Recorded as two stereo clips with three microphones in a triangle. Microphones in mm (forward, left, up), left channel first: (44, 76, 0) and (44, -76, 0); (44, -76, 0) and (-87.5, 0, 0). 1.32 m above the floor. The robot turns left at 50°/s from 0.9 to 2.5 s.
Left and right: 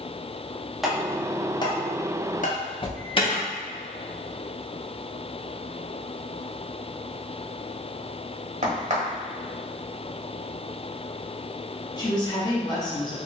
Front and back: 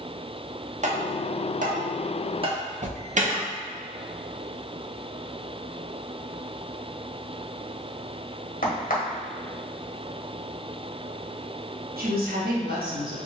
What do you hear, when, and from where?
0.8 s tapping: straight behind, 0.7 m; by 3.5 s 100° left, 0.7 m
2.8 s an alarm: 135° left, 0.9 m
8.6 s a crack: 55° right, 1.3 m
12.0 s a woman speaking: 150° left, 1.0 m